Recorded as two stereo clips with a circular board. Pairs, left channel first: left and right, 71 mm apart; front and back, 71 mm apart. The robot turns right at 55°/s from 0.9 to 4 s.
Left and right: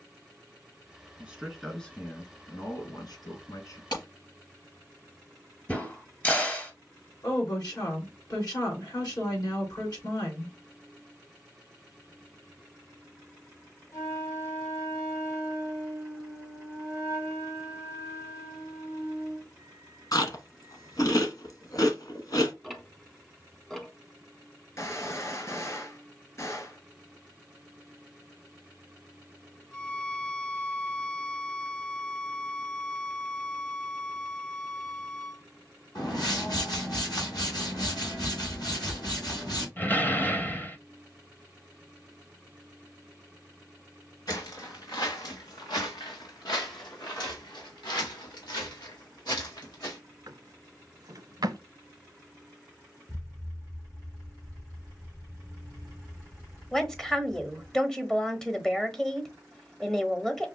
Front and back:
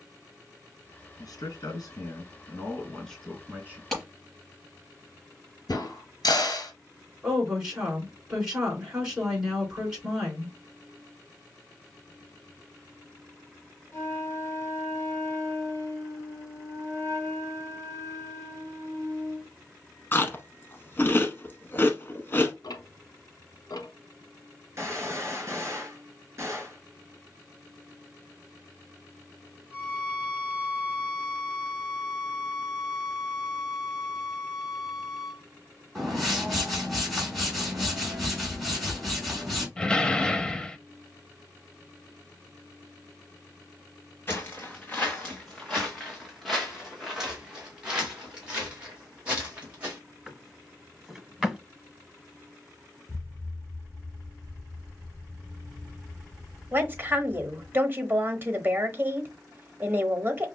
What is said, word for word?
He stretched out his hand, and all at once stroked my cheek. "Oh, Beauchamp, Beauchamp, how shall I now approach mine?" Whence come you? Don't you belong to the barricade? And they will look at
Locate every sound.
1.2 s a man speaking: 25° right, 2.5 m; by 3.8 s 120° left, 2.5 m
3.9 s a clap: 85° left, 3.5 m; by 4.0 s 90° left, 3.5 m
5.7 s a crack: 20° left, 1.8 m
7.2 s a woman speaking: 100° left, 4 m
13.9 s a flute: 50° left, 2 m
20.1 s chewing: 60° left, 0.9 m
22.6 s ticking: straight ahead, 0.9 m
24.8 s a gunshot: 130° left, 2.5 m
29.7 s a violin: 125° left, 1.1 m
36.0 s a whoosh: 90° left, 3.5 m
39.8 s a door slam: 60° left, 0.6 m
44.3 s footsteps: 60° left, 1.4 m; by 50.0 s 110° left, 3.5 m
50.3 s a drawer: 95° right, 0.8 m
53.1 s an explosion: 30° left, 1.2 m
56.7 s a woman speaking: 165° left, 1.0 m